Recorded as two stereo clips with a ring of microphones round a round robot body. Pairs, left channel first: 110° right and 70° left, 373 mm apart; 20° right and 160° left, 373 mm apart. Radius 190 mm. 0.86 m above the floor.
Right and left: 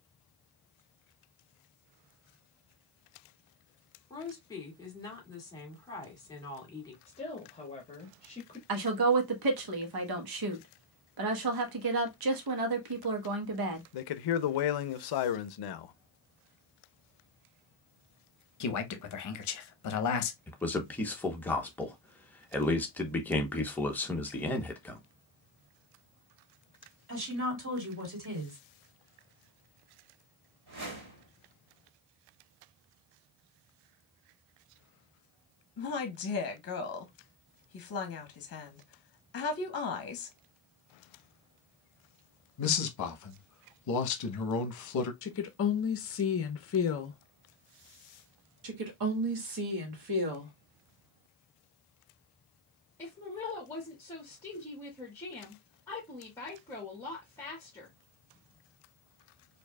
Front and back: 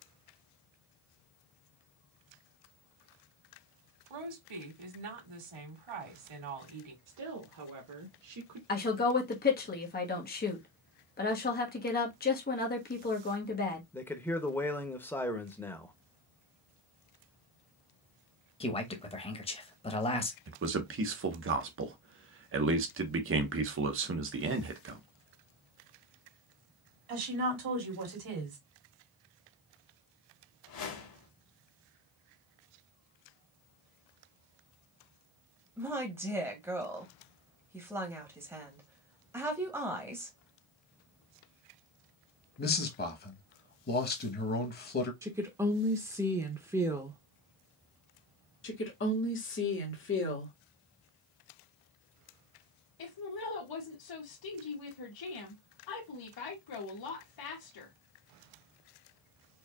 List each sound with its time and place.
4.1 s a woman speaking: 165° left, 2 m
7.1 s a woman speaking: straight behind, 1.1 m
8.7 s a woman speaking: 40° left, 1.2 m
13.9 s a man speaking: 105° right, 0.6 m
18.6 s a man speaking: 90° right, 0.9 m
20.5 s a man speaking: 165° left, 0.8 m
27.1 s a woman speaking: 125° left, 2.5 m
30.7 s a whoosh: 20° left, 1.9 m
35.8 s a woman speaking: 125° right, 1.0 m
42.6 s a man speaking: 80° right, 1.0 m
45.2 s a woman speaking: 125° right, 0.7 m
48.6 s a woman speaking: 35° left, 1.6 m
53.0 s a woman speaking: 30° right, 1.2 m